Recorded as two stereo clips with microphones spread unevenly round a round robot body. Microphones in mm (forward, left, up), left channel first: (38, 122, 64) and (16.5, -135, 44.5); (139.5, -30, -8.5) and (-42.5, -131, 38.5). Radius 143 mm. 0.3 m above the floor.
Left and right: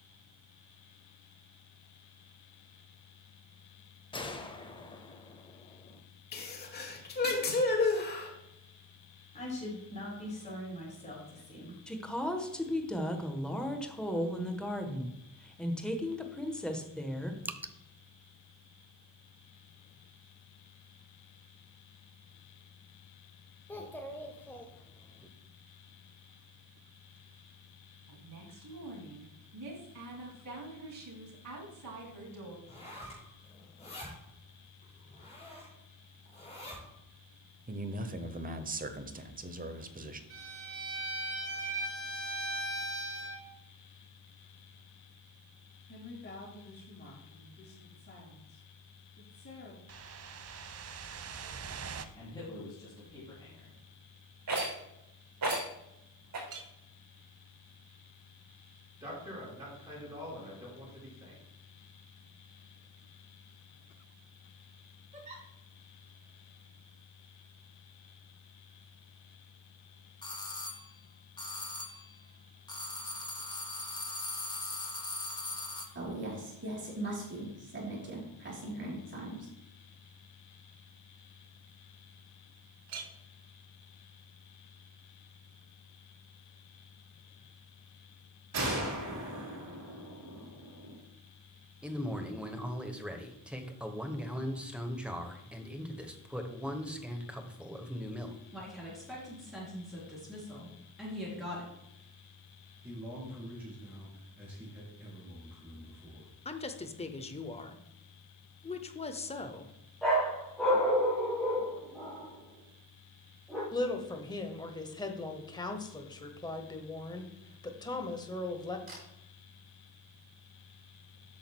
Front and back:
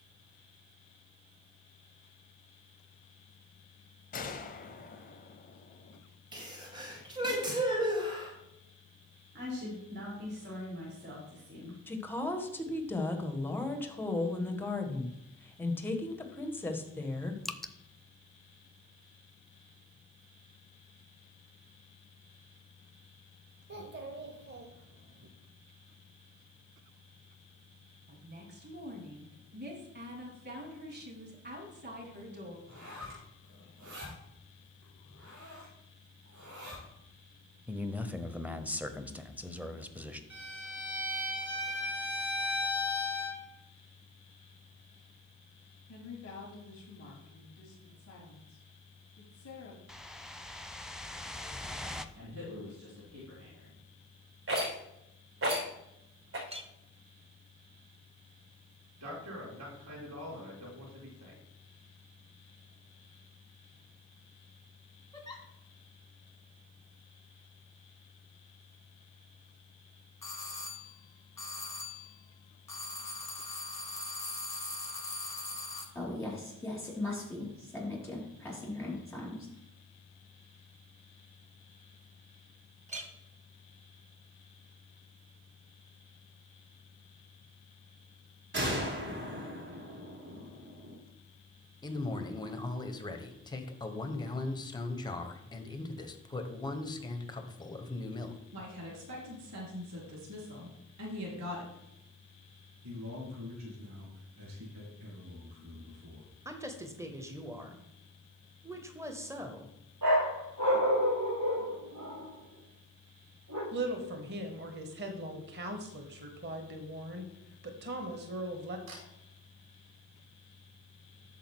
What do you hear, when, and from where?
4.1 s a gunshot: 15° left, 1.1 m
6.3 s a sneeze: 130° left, 2 m
9.3 s a woman speaking: 150° left, 5 m
11.9 s a woman speaking: 5° right, 1.4 m
17.4 s dripping: 30° right, 0.7 m
23.7 s a child speaking: 170° left, 0.9 m
28.1 s a woman speaking: 105° right, 3 m
32.7 s a zipper: 155° left, 5 m
37.7 s a man speaking: 55° right, 1.2 m
40.3 s a violin: 65° right, 3 m
45.9 s a woman speaking: 30° left, 4.5 m
49.9 s a whoosh: 60° right, 0.8 m
52.1 s a man speaking: 160° left, 3.5 m
54.5 s a rattle: 130° right, 4 m
56.5 s a clink: 85° right, 1.5 m
59.0 s a man speaking: 170° right, 6 m
65.1 s a giggle: 35° right, 3 m
70.2 s a doorbell: 20° left, 1.7 m
76.0 s a woman speaking: 45° right, 5.5 m
82.9 s a clink: 90° right, 1.7 m
88.5 s a gunshot: 115° right, 4 m
91.8 s a man speaking: 15° right, 1.3 m
98.5 s a woman speaking: 175° left, 4.5 m
102.8 s a man speaking: straight behind, 4.5 m
106.5 s a woman speaking: 115° left, 0.9 m
110.0 s a dog barking: 175° left, 3.5 m
113.7 s a woman speaking: 160° left, 1.2 m
118.9 s a camera shutter: 155° right, 5 m